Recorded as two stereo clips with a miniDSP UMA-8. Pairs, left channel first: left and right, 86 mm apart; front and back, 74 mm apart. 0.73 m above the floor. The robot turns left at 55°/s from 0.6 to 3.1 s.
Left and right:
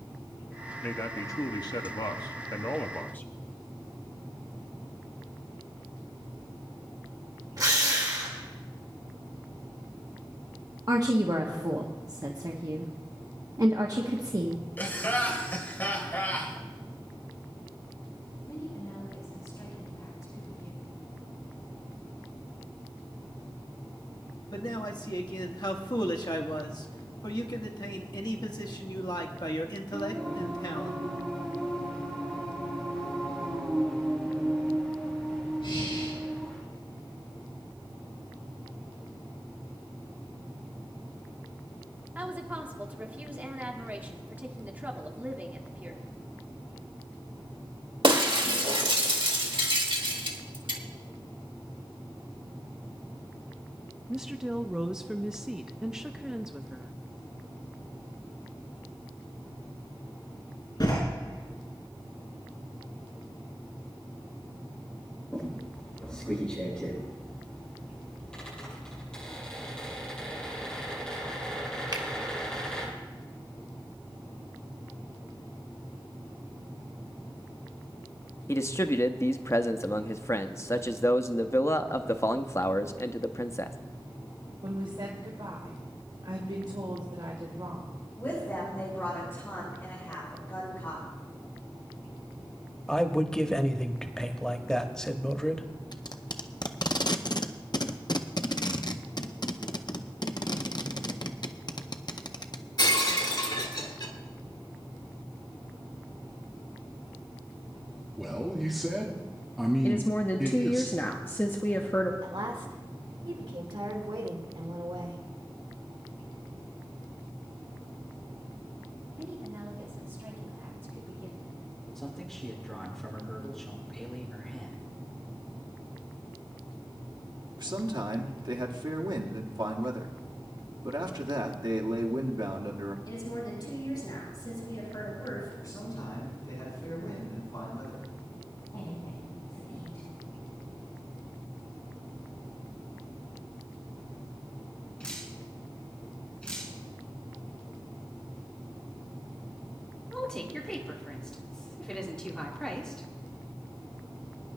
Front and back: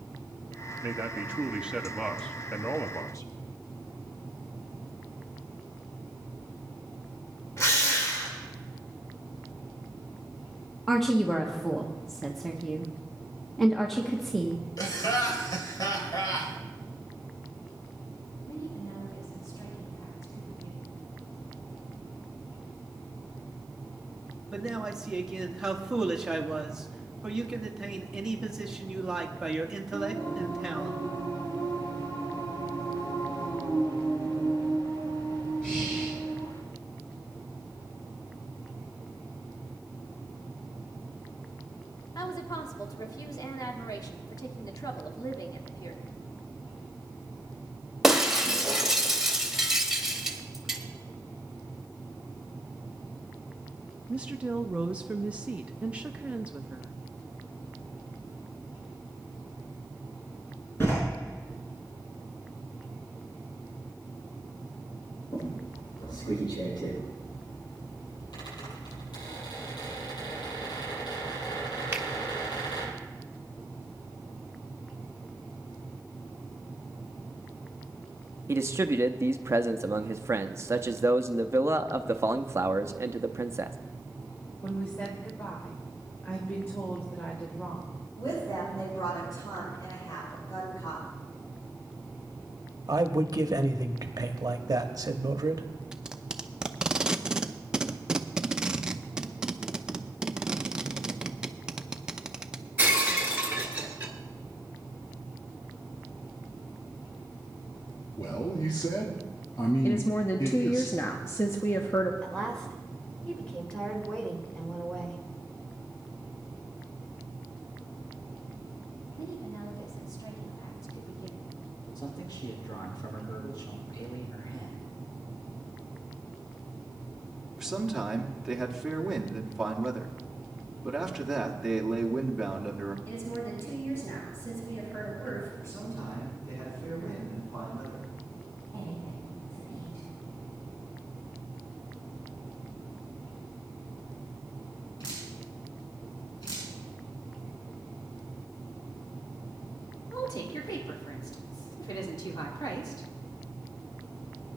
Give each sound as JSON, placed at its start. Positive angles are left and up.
{"t": 0.8, "sound": "a man speaking", "azimuth_deg": 150, "distance_m": 0.8}
{"t": 7.6, "sound": "a drill", "azimuth_deg": -45, "distance_m": 2.5}
{"t": 10.9, "sound": "a woman speaking", "azimuth_deg": -85, "distance_m": 1.0}
{"t": 14.8, "sound": "laughter", "azimuth_deg": 25, "distance_m": 3.0}
{"t": 18.5, "sound": "a woman speaking", "azimuth_deg": 40, "distance_m": 4.5}
{"t": 24.5, "sound": "a man speaking", "azimuth_deg": 100, "distance_m": 1.3}
{"t": 29.9, "sound": "singing", "azimuth_deg": 10, "distance_m": 6.5}
{"t": 35.6, "sound": "breathing", "azimuth_deg": 80, "distance_m": 7.0}
{"t": 42.1, "sound": "a woman speaking", "azimuth_deg": -20, "distance_m": 1.6}
{"t": 48.0, "sound": "breaking glass", "azimuth_deg": -95, "distance_m": 1.5}
{"t": 54.1, "sound": "a woman speaking", "azimuth_deg": -155, "distance_m": 0.5}
{"t": 60.8, "sound": "a door slam", "azimuth_deg": 55, "distance_m": 6.0}
{"t": 65.3, "sound": "a squeak", "azimuth_deg": 10, "distance_m": 7.5}
{"t": 71.9, "sound": "a finger snap", "azimuth_deg": -125, "distance_m": 1.1}
{"t": 78.5, "sound": "a man speaking", "azimuth_deg": 140, "distance_m": 0.7}
{"t": 84.6, "sound": "a woman speaking", "azimuth_deg": -60, "distance_m": 2.0}
{"t": 88.2, "sound": "a woman speaking", "azimuth_deg": 30, "distance_m": 7.5}
{"t": 92.9, "sound": "a man speaking", "azimuth_deg": 170, "distance_m": 1.0}
{"t": 95.9, "sound": "tape being pulled", "azimuth_deg": 105, "distance_m": 0.6}
{"t": 102.8, "sound": "breaking glass", "azimuth_deg": 115, "distance_m": 1.5}
{"t": 108.2, "sound": "a man speaking", "azimuth_deg": 0, "distance_m": 1.3}
{"t": 109.8, "sound": "a woman speaking", "azimuth_deg": 35, "distance_m": 0.8}
{"t": 112.2, "sound": "a woman speaking", "azimuth_deg": -80, "distance_m": 2.0}
{"t": 119.2, "sound": "a woman speaking", "azimuth_deg": -30, "distance_m": 6.5}
{"t": 122.0, "sound": "a man speaking", "azimuth_deg": 5, "distance_m": 2.0}
{"t": 127.6, "sound": "a man speaking", "azimuth_deg": -100, "distance_m": 1.6}
{"t": 133.1, "sound": "a woman speaking", "azimuth_deg": 55, "distance_m": 5.5}
{"t": 135.6, "sound": "a man speaking", "azimuth_deg": 50, "distance_m": 8.5}
{"t": 138.7, "sound": "a woman speaking", "azimuth_deg": 50, "distance_m": 5.0}
{"t": 145.0, "sound": "dripping", "azimuth_deg": 15, "distance_m": 5.0}
{"t": 150.1, "sound": "a woman speaking", "azimuth_deg": 10, "distance_m": 2.0}